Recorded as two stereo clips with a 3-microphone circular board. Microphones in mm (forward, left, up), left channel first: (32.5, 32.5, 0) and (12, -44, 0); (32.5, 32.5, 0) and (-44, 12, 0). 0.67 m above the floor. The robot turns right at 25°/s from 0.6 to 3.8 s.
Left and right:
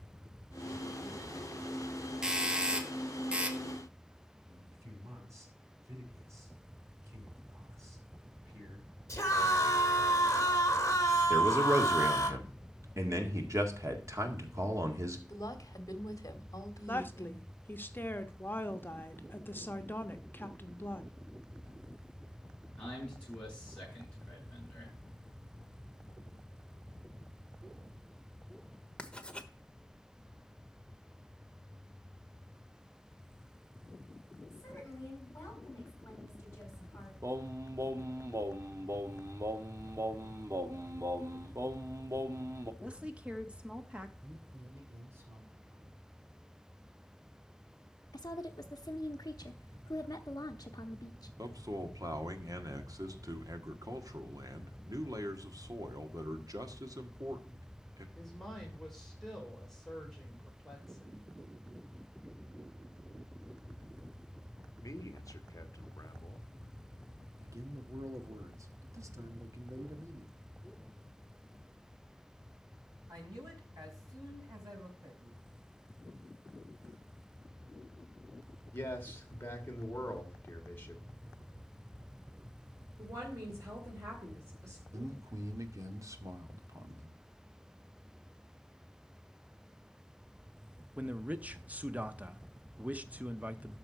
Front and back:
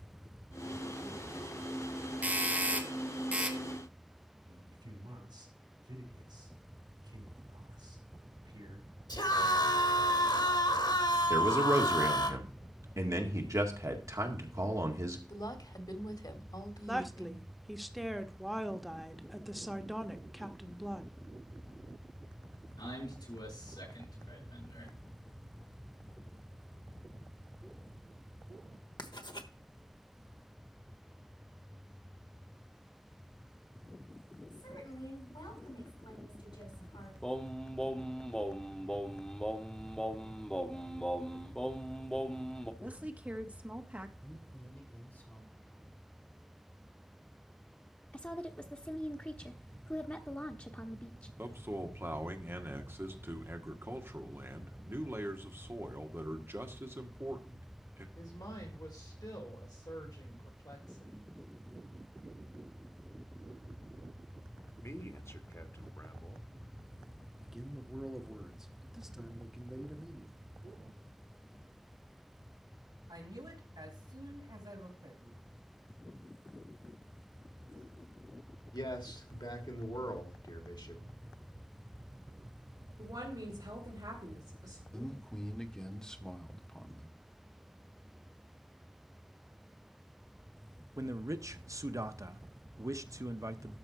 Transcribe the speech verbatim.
There was a rosary on him, and then he just had time to call on his... Luck had been with him all the years. Lastly, he stared wild-eyed at the sardonic Captain Blood. Timed to a second, Red Vendor. Certainly. Welcome, exclaimed Mister Joseph Harper. Boom, boom, boom, boom, boom, boom, boom, boom, boom, boom. Wesley carried a small pack. I saw that it was the simian creature who had met the launch upon the beach. Subsoil plowing annexes to agricultural land new layers of soil that are just as important. His mind was still a surging perplexity. Me, answered Captain Bramble. Again the whirl of words. This time they conveyed a meaning. I knew it as soon as I looked at you. Yes, back in the world, dear Bishop. The one means health and happiness. Then the Queen again smiled upon me. When the rich Sudata wished to invite the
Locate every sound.
2.2 s a doorbell: 165° right, 1.1 m; by 3.6 s 135° right, 1.1 m
4.5 s a man speaking: 155° right, 4.5 m
9.1 s a scream: 20° left, 3 m
11.3 s a man speaking: 135° right, 1.9 m
15.3 s a woman speaking: 35° left, 1.9 m
16.9 s a woman speaking: 105° left, 1.1 m
22.8 s a man speaking: straight ahead, 7 m
29.0 s writing: 5° right, 1.1 m
34.5 s a woman speaking: 10° left, 7 m
37.2 s singing: 65° right, 0.9 m
42.8 s a woman speaking: 145° right, 1.1 m
44.2 s a man speaking: 50° right, 2 m
48.1 s a woman speaking: 75° left, 0.9 m
51.4 s a man speaking: 115° right, 1.5 m
58.1 s a woman speaking: 15° right, 3 m
64.8 s a man speaking: 55° left, 1.2 m
67.4 s a man speaking: 85° right, 1.1 m
73.1 s a man speaking: 145° right, 4.5 m
78.7 s a man speaking: 15° left, 2 m
83.0 s a woman speaking: 150° right, 2.5 m
84.9 s a man speaking: 65° right, 1.4 m
91.0 s a man speaking: 165° right, 0.7 m